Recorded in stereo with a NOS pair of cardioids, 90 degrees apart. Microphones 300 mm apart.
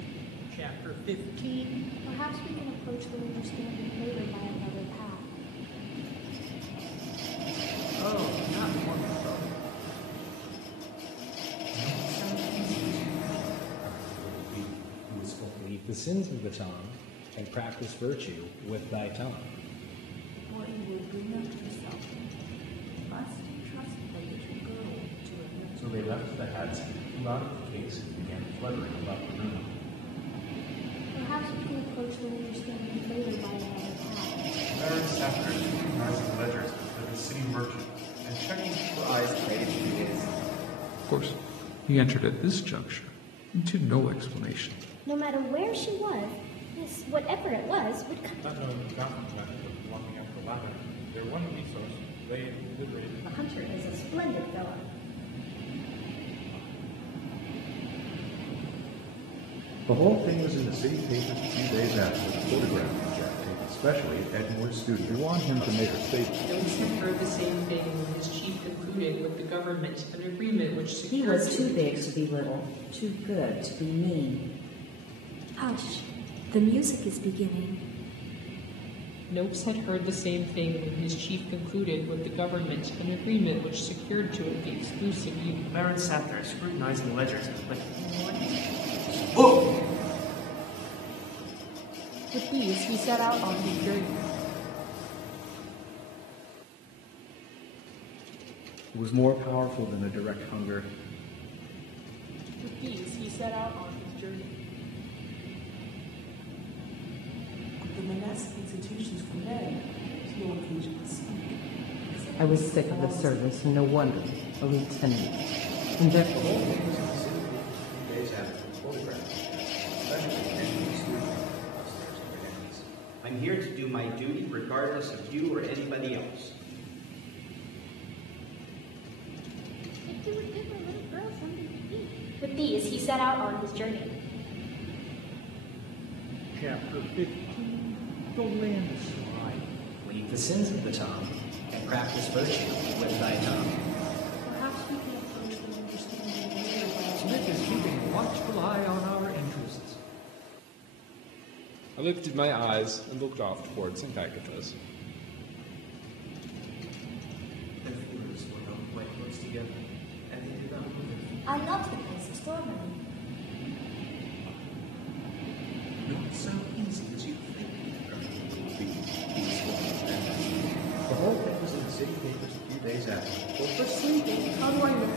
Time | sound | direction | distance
0.5 | a man speaking | 60° right | 1.4 m
2.1 | a woman speaking | 15° left | 1.2 m
8.0 | a man speaking | 70° left | 1.2 m
11.7 | a man speaking | 70° left | 1.7 m
15.6 | a man speaking | 25° left | 0.6 m
20.4 | a woman speaking | 45° right | 1.3 m
25.8 | a man speaking | 10° right | 2.5 m
31.2 | a woman speaking | 15° left | 1.1 m
34.7 | a man speaking | 5° right | 2.5 m
39.0 | a man speaking | 25° right | 1.3 m
41.1 | a man speaking | 50° left | 0.7 m
45.1 | a woman speaking | 25° right | 0.8 m
48.4 | a man speaking | 25° right | 1.3 m
53.2 | a woman speaking | 60° left | 1.4 m
59.9 | a man speaking | 50° right | 0.8 m
65.1 | a man speaking | 20° right | 0.5 m
66.4 | a woman speaking | 45° right | 2 m
71.1 | a woman speaking | 25° left | 0.9 m
75.6 | a woman speaking | 55° right | 1.0 m
79.3 | a woman speaking | 20° left | 1.1 m
85.7 | a man speaking | 70° left | 1.2 m
87.9 | a woman speaking | 70° right | 2 m
89.3 | a shout | straight ahead | 2.5 m
92.3 | a woman speaking | 10° right | 0.6 m
98.9 | a man speaking | 40° left | 0.6 m
102.6 | a woman speaking | 15° right | 1.0 m
107.8 | a woman speaking | straight ahead | 2.5 m
112.4 | a woman speaking | 65° left | 0.5 m
116.3 | a man speaking | 40° right | 2.0 m
123.2 | a man speaking | 65° right | 2.0 m
130.1 | a woman speaking | 65° right | 0.7 m
132.4 | a woman speaking | 5° left | 2 m
136.6 | a man speaking | 35° right | 0.5 m
140.1 | a man speaking | 70° right | 1.4 m
144.5 | a woman speaking | 50° left | 1.4 m
147.2 | a man speaking | 65° left | 1.0 m
152.0 | a man speaking | 25° right | 0.5 m
157.8 | a man speaking | 55° right | 2 m
161.5 | a woman speaking | 15° right | 2.5 m
166.0 | a man speaking | 35° right | 1.5 m
171.1 | a man speaking | 55° right | 1.0 m
173.8 | a woman speaking | 60° right | 1.7 m